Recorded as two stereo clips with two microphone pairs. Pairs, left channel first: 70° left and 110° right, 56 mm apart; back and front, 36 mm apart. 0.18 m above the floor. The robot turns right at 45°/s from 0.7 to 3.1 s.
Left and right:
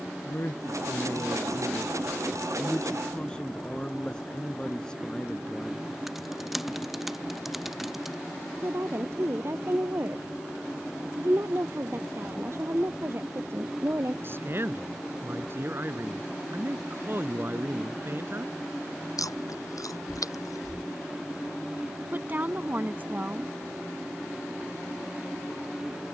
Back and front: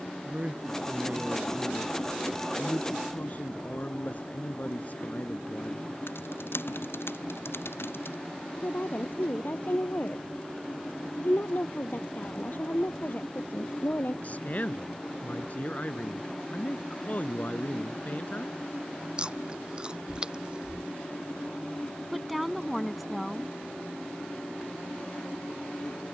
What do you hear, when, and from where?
0.3 s a man speaking: 35° left; by 5.9 s 145° left
6.1 s typing on a keyboard: 165° left
8.6 s a woman speaking: 150° right
14.2 s a man speaking: 145° right
19.2 s chewing: 60° left
22.1 s a woman speaking: 85° right